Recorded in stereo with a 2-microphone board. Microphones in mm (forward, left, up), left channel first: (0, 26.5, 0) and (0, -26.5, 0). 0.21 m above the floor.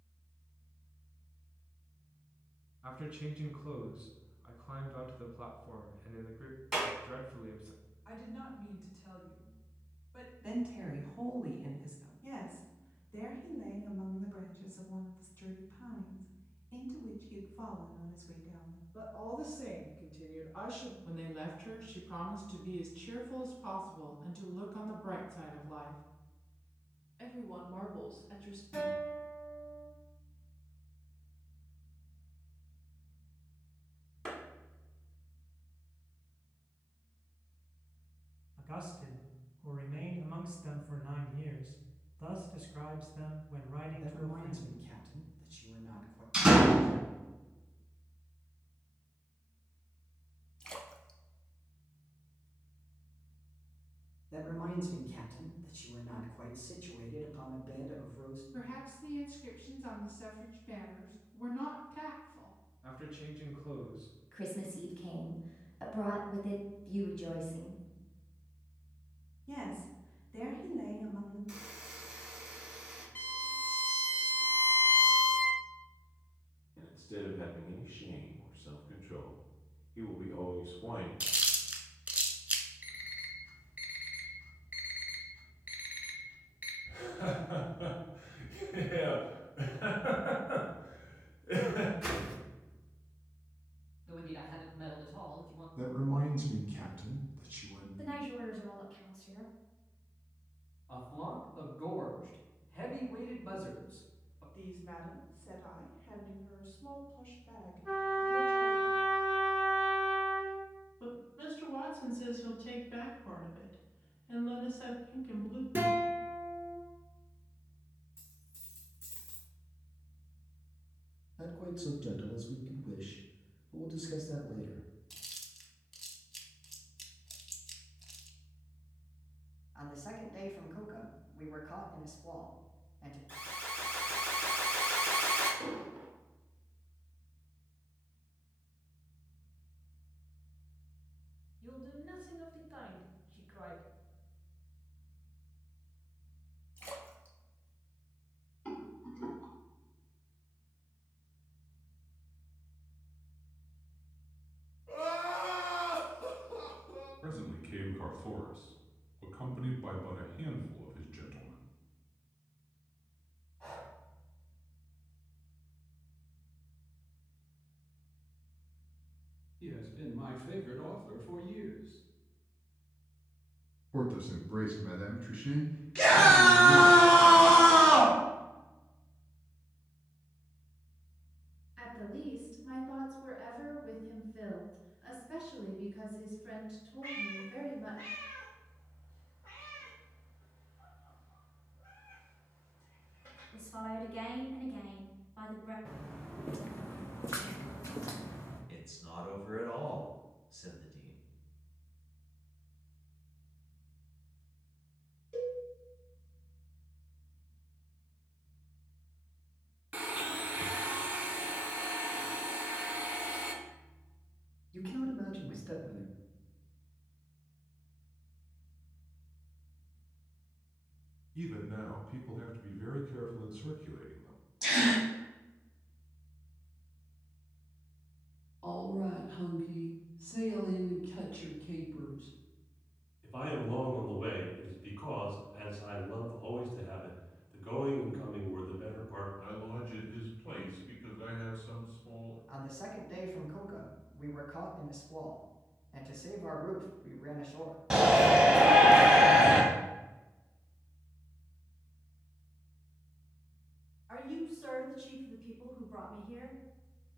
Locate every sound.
2.8 s a man speaking: 15° right (ahead or behind), 1.5 m
6.7 s a clap: centre (ahead or behind), 1.7 m
8.1 s a woman speaking: centre (ahead or behind), 1.5 m
10.4 s a woman speaking: 25° right (ahead or behind), 1.1 m
12.2 s a woman speaking: 45° left (ahead or behind), 1.6 m
18.9 s a woman speaking: 15° left (ahead or behind), 1.8 m
21.1 s a woman speaking: 10° left (ahead or behind), 1.8 m
27.2 s a woman speaking: 20° left (ahead or behind), 1.1 m
28.7 s a guitar: 20° left (ahead or behind), 1.5 m
34.2 s a clap: 10° left (ahead or behind), 1.2 m
38.6 s a man speaking: 20° right (ahead or behind), 1.2 m
44.0 s a man speaking: 15° right (ahead or behind), 1.1 m
46.3 s a door slam: 10° right (ahead or behind), 1.8 m
50.6 s a splash: 15° left (ahead or behind), 0.5 m
54.3 s a man speaking: 35° left (ahead or behind), 1.7 m
58.5 s a woman speaking: 40° left (ahead or behind), 2.0 m
62.8 s a man speaking: 15° right (ahead or behind), 1.6 m
64.3 s a woman speaking: 15° left (ahead or behind), 1.0 m
69.5 s a woman speaking: 45° left (ahead or behind), 1.9 m
71.5 s a buzzer: 10° right (ahead or behind), 1.8 m
73.2 s a violin: 40° left (ahead or behind), 0.7 m
76.8 s a man speaking: 50° left (ahead or behind), 1.8 m
81.2 s chewing: 25° right (ahead or behind), 0.5 m
82.8 s an alarm clock: 30° right (ahead or behind), 0.6 m
86.9 s laughter: 60° left (ahead or behind), 1.9 m
92.0 s a whoosh: 5° left (ahead or behind), 1.5 m
94.1 s a man speaking: centre (ahead or behind), 1.8 m
95.8 s a man speaking: 25° right (ahead or behind), 1.1 m
98.0 s a woman speaking: 15° left (ahead or behind), 1.1 m
100.9 s a man speaking: 30° left (ahead or behind), 1.4 m
104.5 s a woman speaking: 35° left (ahead or behind), 1.4 m
107.8 s a trumpet: centre (ahead or behind), 1.0 m
111.0 s a woman speaking: 30° left (ahead or behind), 1.8 m
115.8 s a guitar: 40° right (ahead or behind), 0.8 m
118.2 s a dropped coin: 50° left (ahead or behind), 1.9 m
121.4 s a man speaking: 10° right (ahead or behind), 1.6 m
125.1 s chewing: 5° left (ahead or behind), 0.6 m
129.8 s a man speaking: 10° left (ahead or behind), 1.0 m
133.3 s an alarm: 40° left (ahead or behind), 1.5 m
135.6 s an explosion: 25° right (ahead or behind), 0.7 m
141.6 s a woman speaking: 20° right (ahead or behind), 1.3 m
146.8 s a splash: 35° left (ahead or behind), 0.7 m
148.7 s a rattle: 30° left (ahead or behind), 1.2 m
154.9 s crying: 30° left (ahead or behind), 1.0 m
157.2 s a man speaking: 15° right (ahead or behind), 1.0 m
163.6 s breathing: 15° left (ahead or behind), 1.2 m
169.6 s a man speaking: 20° left (ahead or behind), 1.4 m
173.9 s a man speaking: 25° right (ahead or behind), 1.1 m
175.9 s a scream: 20° left (ahead or behind), 1.2 m
181.8 s a woman speaking: centre (ahead or behind), 2.0 m
187.0 s a cat meowing: 50° left (ahead or behind), 2.0 m
193.5 s a woman speaking: 25° left (ahead or behind), 1.8 m
195.8 s footsteps: 5° left (ahead or behind), 1.1 m; by 198.6 s 65° left (ahead or behind), 1.2 m
198.7 s a man speaking: 5° left (ahead or behind), 1.4 m
205.3 s a cowbell: 15° left (ahead or behind), 1.6 m
209.9 s a blender: 30° right (ahead or behind), 0.5 m
214.7 s a man speaking: 20° left (ahead or behind), 1.1 m
221.3 s a man speaking: 15° right (ahead or behind), 1.3 m
224.6 s a gasp: centre (ahead or behind), 1.8 m
228.6 s a woman speaking: 30° left (ahead or behind), 1.5 m
233.2 s a man speaking: 25° left (ahead or behind), 1.6 m
239.4 s a man speaking: 35° left (ahead or behind), 1.8 m
242.5 s a man speaking: 15° left (ahead or behind), 1.3 m
247.9 s a shout: 15° right (ahead or behind), 1.1 m
254.1 s a woman speaking: 10° right (ahead or behind), 1.0 m